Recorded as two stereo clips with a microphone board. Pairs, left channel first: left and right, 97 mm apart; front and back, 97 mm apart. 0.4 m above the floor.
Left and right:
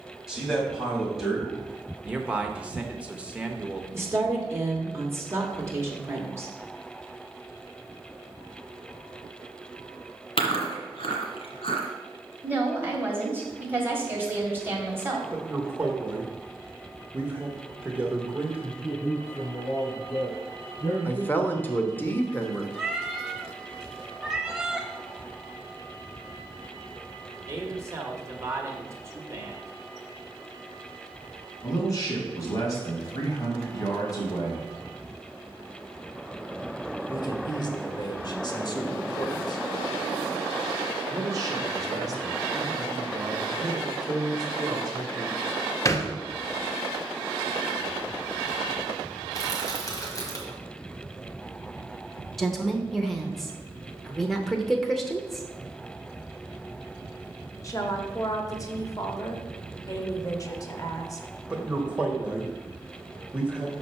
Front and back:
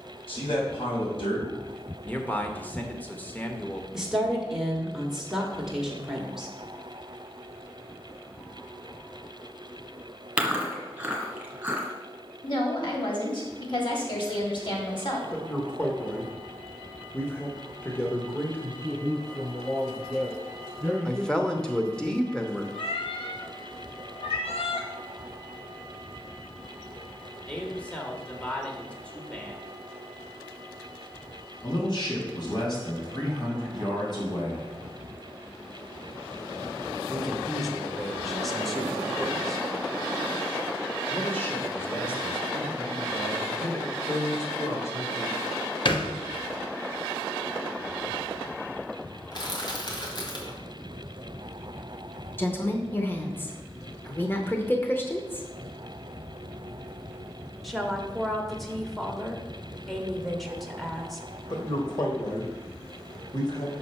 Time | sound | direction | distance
0.3 | a man speaking | 5° right | 3 m
2.0 | a man speaking | 35° right | 0.8 m
3.9 | a woman speaking | 100° right | 1.3 m
10.4 | chewing | 100° left | 1.6 m
12.4 | a woman speaking | 25° right | 2 m
15.3 | a man speaking | 35° right | 1.0 m
18.8 | a man speaking | 95° left | 2 m
21.1 | a man speaking | 70° left | 0.8 m
22.8 | a cat meowing | 5° right | 0.9 m
27.5 | a man speaking | 65° right | 1.2 m
31.6 | a man speaking | 40° left | 3 m
37.1 | a man speaking | 90° left | 1.2 m
41.1 | a man speaking | 60° right | 1.4 m
43.5 | a man speaking | 55° right | 1.7 m
45.9 | a thud | 35° left | 0.9 m
49.3 | crushing | 40° left | 1.7 m
52.4 | a woman speaking | 5° left | 0.8 m
57.6 | a woman speaking | 90° left | 1.0 m
61.5 | a man speaking | 15° right | 1.5 m